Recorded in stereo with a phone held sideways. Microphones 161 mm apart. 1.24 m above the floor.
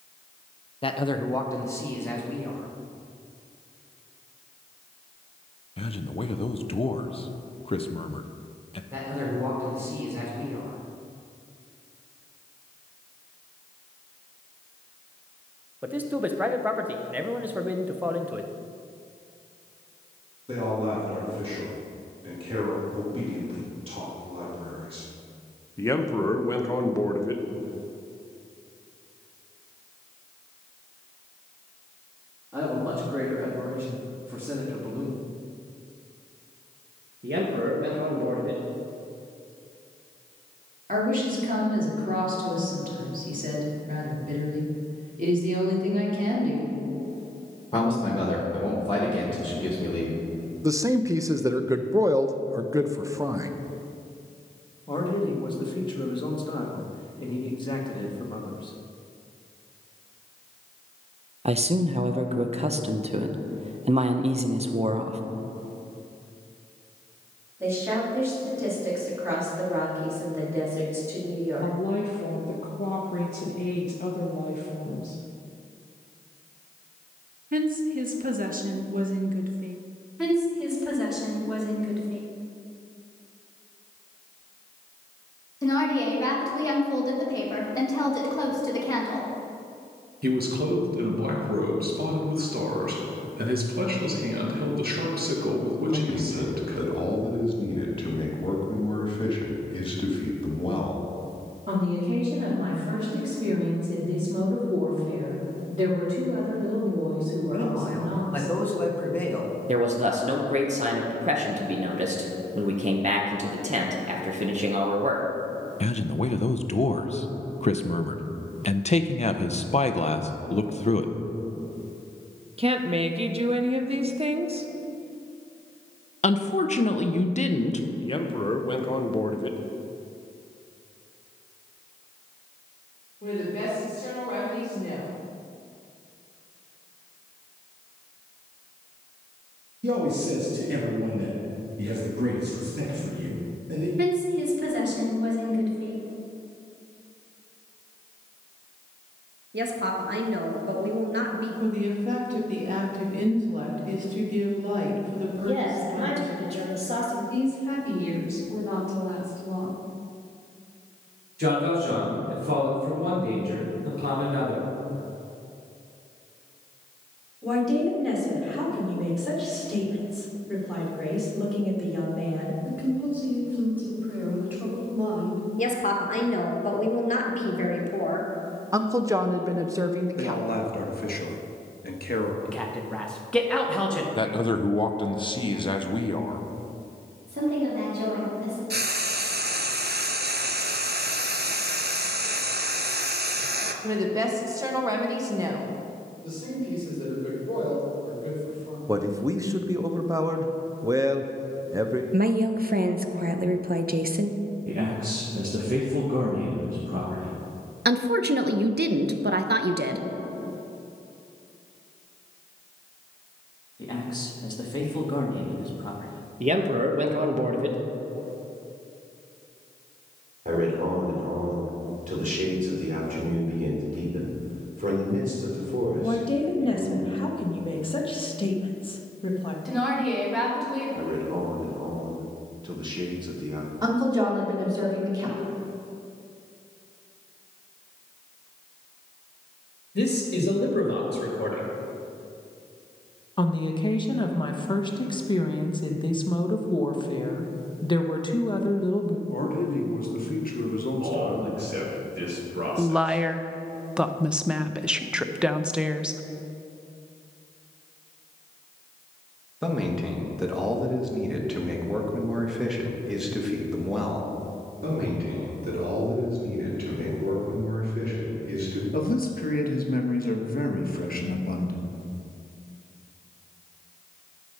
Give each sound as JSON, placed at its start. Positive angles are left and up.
{"t": 0.8, "sound": "a man speaking", "side_deg": 30, "distance_m": 0.5}
{"t": 5.8, "sound": "a man speaking", "side_deg": 35, "distance_m": 0.6}
{"t": 8.9, "sound": "a man speaking", "side_deg": -15, "distance_m": 3.5}
{"t": 15.8, "sound": "a man speaking", "side_deg": -10, "distance_m": 0.8}
{"t": 20.5, "sound": "a man speaking", "side_deg": -35, "distance_m": 2.5}
{"t": 25.8, "sound": "a man speaking", "side_deg": 20, "distance_m": 0.7}
{"t": 32.5, "sound": "a man speaking", "side_deg": -15, "distance_m": 2.5}
{"t": 37.2, "sound": "a man speaking", "side_deg": -85, "distance_m": 1.1}
{"t": 40.9, "sound": "a woman speaking", "side_deg": -50, "distance_m": 2.5}
{"t": 47.7, "sound": "a man speaking", "side_deg": 30, "distance_m": 1.4}
{"t": 50.6, "sound": "a man speaking", "side_deg": -20, "distance_m": 0.5}
{"t": 54.9, "sound": "a man speaking", "side_deg": 25, "distance_m": 1.5}
{"t": 61.5, "sound": "a man speaking", "side_deg": -40, "distance_m": 0.6}
{"t": 67.6, "sound": "a woman speaking", "side_deg": -15, "distance_m": 3.0}
{"t": 71.6, "sound": "a woman speaking", "side_deg": 55, "distance_m": 1.0}
{"t": 77.5, "sound": "a woman speaking", "side_deg": -55, "distance_m": 0.7}
{"t": 80.2, "sound": "a woman speaking", "side_deg": -5, "distance_m": 2.5}
{"t": 85.6, "sound": "a woman speaking", "side_deg": 20, "distance_m": 1.8}
{"t": 90.2, "sound": "a man speaking", "side_deg": -65, "distance_m": 1.6}
{"t": 95.9, "sound": "a man speaking", "side_deg": 30, "distance_m": 1.6}
{"t": 101.7, "sound": "a woman speaking", "side_deg": -45, "distance_m": 2.0}
{"t": 107.5, "sound": "a man speaking", "side_deg": 10, "distance_m": 1.7}
{"t": 109.7, "sound": "a man speaking", "side_deg": -45, "distance_m": 1.1}
{"t": 115.8, "sound": "a man speaking", "side_deg": 40, "distance_m": 0.5}
{"t": 122.6, "sound": "a woman speaking", "side_deg": -35, "distance_m": 0.7}
{"t": 126.2, "sound": "a woman speaking", "side_deg": 45, "distance_m": 0.7}
{"t": 128.0, "sound": "a man speaking", "side_deg": 30, "distance_m": 0.7}
{"t": 133.2, "sound": "a woman speaking", "side_deg": 45, "distance_m": 2.0}
{"t": 139.8, "sound": "a man speaking", "side_deg": -85, "distance_m": 1.5}
{"t": 144.0, "sound": "a woman speaking", "side_deg": -90, "distance_m": 2.5}
{"t": 149.5, "sound": "a woman speaking", "side_deg": -85, "distance_m": 1.3}
{"t": 151.6, "sound": "a woman speaking", "side_deg": -45, "distance_m": 2.0}
{"t": 155.4, "sound": "a woman speaking", "side_deg": -40, "distance_m": 2.0}
{"t": 157.3, "sound": "a woman speaking", "side_deg": 15, "distance_m": 3.5}
{"t": 161.4, "sound": "a man speaking", "side_deg": -65, "distance_m": 2.5}
{"t": 167.4, "sound": "a woman speaking", "side_deg": 0, "distance_m": 3.5}
{"t": 172.6, "sound": "a woman speaking", "side_deg": -10, "distance_m": 3.5}
{"t": 175.6, "sound": "a woman speaking", "side_deg": 45, "distance_m": 1.2}
{"t": 178.7, "sound": "a woman speaking", "side_deg": -20, "distance_m": 0.6}
{"t": 180.2, "sound": "a man speaking", "side_deg": 65, "distance_m": 1.1}
{"t": 182.4, "sound": "a man speaking", "side_deg": 5, "distance_m": 1.3}
{"t": 184.2, "sound": "a man speaking", "side_deg": 30, "distance_m": 0.7}
{"t": 187.3, "sound": "a woman speaking", "side_deg": -70, "distance_m": 2.0}
{"t": 188.7, "sound": "frying", "side_deg": -70, "distance_m": 0.6}
{"t": 193.8, "sound": "a woman speaking", "side_deg": -20, "distance_m": 1.2}
{"t": 196.2, "sound": "a man speaking", "side_deg": 30, "distance_m": 3.5}
{"t": 198.9, "sound": "a man speaking", "side_deg": -20, "distance_m": 0.6}
{"t": 202.1, "sound": "a woman speaking", "side_deg": -60, "distance_m": 0.7}
{"t": 204.7, "sound": "a man speaking", "side_deg": -55, "distance_m": 1.3}
{"t": 207.8, "sound": "a woman speaking", "side_deg": -75, "distance_m": 0.6}
{"t": 213.8, "sound": "a man speaking", "side_deg": 25, "distance_m": 1.8}
{"t": 216.4, "sound": "a man speaking", "side_deg": -45, "distance_m": 1.0}
{"t": 220.4, "sound": "a man speaking", "side_deg": -50, "distance_m": 3.0}
{"t": 226.0, "sound": "a woman speaking", "side_deg": 30, "distance_m": 1.2}
{"t": 229.7, "sound": "a woman speaking", "side_deg": 0, "distance_m": 2.5}
{"t": 230.9, "sound": "a man speaking", "side_deg": -25, "distance_m": 1.1}
{"t": 233.8, "sound": "a woman speaking", "side_deg": -25, "distance_m": 2.5}
{"t": 239.9, "sound": "a man speaking", "side_deg": 70, "distance_m": 1.5}
{"t": 243.4, "sound": "a woman speaking", "side_deg": 25, "distance_m": 0.8}
{"t": 249.3, "sound": "a man speaking", "side_deg": 55, "distance_m": 1.2}
{"t": 251.0, "sound": "a man speaking", "side_deg": -85, "distance_m": 1.9}
{"t": 252.8, "sound": "a woman speaking", "side_deg": -5, "distance_m": 0.5}
{"t": 259.6, "sound": "a man speaking", "side_deg": 0, "distance_m": 1.5}
{"t": 264.8, "sound": "a man speaking", "side_deg": -65, "distance_m": 3.0}
{"t": 268.9, "sound": "a man speaking", "side_deg": 60, "distance_m": 1.1}